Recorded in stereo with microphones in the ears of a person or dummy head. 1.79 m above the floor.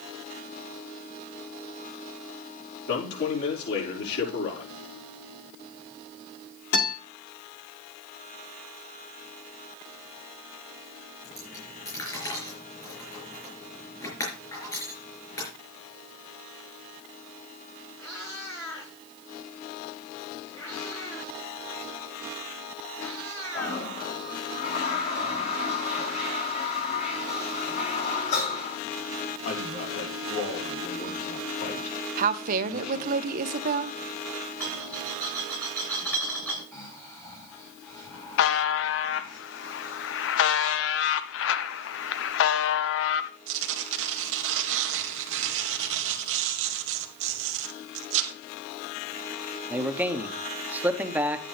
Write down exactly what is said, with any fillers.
Some twenty minutes later, the ship arrived. How fared it with Lady Isabel? They were gaining, slipping back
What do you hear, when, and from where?
2.9 s a man speaking: 70° left (ahead or behind), 5 m
6.7 s a guitar: 55° left (ahead or behind), 9.5 m
11.2 s a dropped coin: 20° left (ahead or behind), 5 m
18.0 s a cat meowing: 15° left (ahead or behind), 8.5 m
23.6 s a toilet flushing: 45° left (ahead or behind), 6.5 m
29.4 s a man speaking: 50° left (ahead or behind), 3.5 m
32.2 s a woman speaking: 50° right (ahead or behind), 0.9 m
34.6 s a rattle: 10° left (ahead or behind), 7.5 m
36.7 s snoring: 15° left (ahead or behind), 8.5 m
38.4 s a buzzer: 85° left, 0.9 m
43.5 s tearing paper: 75° right (ahead or behind), 1.4 m
49.7 s a man speaking: 10° right (ahead or behind), 1.1 m